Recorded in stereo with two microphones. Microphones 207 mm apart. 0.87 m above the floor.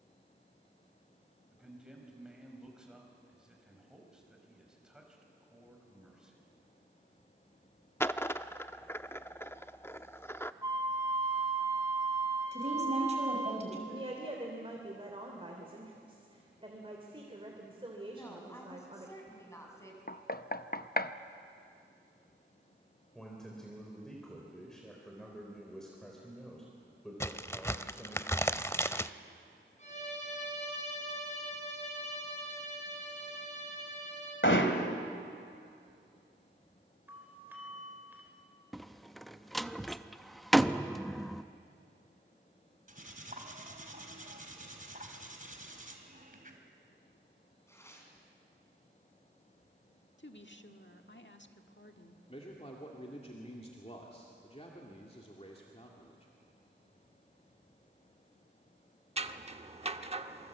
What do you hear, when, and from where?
1.5 s a man speaking: 5° right (ahead or behind), 5 m
8.0 s a dropped coin: 10° left (ahead or behind), 0.6 m
10.6 s a flute: 15° right (ahead or behind), 3 m
12.5 s a woman speaking: 30° right (ahead or behind), 6.5 m
13.9 s a woman speaking: 25° right (ahead or behind), 3 m
18.1 s a woman speaking: 15° left (ahead or behind), 6 m
20.1 s knocking: 45° left (ahead or behind), 0.8 m
23.1 s a man speaking: centre (ahead or behind), 3.5 m
27.2 s a crack: 10° left (ahead or behind), 0.7 m
29.8 s a violin: 35° left (ahead or behind), 6 m
34.4 s hammering: 65° left (ahead or behind), 2 m
37.1 s a doorbell: 10° right (ahead or behind), 4.5 m
38.7 s a door slam: centre (ahead or behind), 0.6 m
42.9 s cutlery clinking: 40° right (ahead or behind), 3 m
47.7 s tearing paper: 10° left (ahead or behind), 4.5 m
50.2 s a woman speaking: 60° left (ahead or behind), 1.6 m
52.3 s a man speaking: 30° left (ahead or behind), 2.5 m
59.2 s scissors: 30° right (ahead or behind), 0.9 m